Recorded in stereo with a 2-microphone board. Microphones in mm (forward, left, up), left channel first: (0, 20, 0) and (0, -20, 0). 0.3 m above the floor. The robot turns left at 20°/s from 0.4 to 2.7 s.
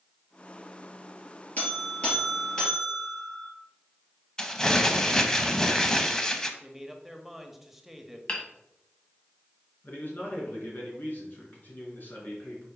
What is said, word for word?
They made up their minds to stay there. But he was not able to give any reasons for continuing the Sunday paper.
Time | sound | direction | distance
1.6 | a buzzer | 40° left (ahead or behind) | 3.5 m
4.4 | crumpling | 15° left (ahead or behind) | 0.8 m
6.6 | a man speaking | 5° right (ahead or behind) | 1.0 m
8.3 | hammering | 30° left (ahead or behind) | 1.9 m
9.8 | a man speaking | 50° left (ahead or behind) | 3.5 m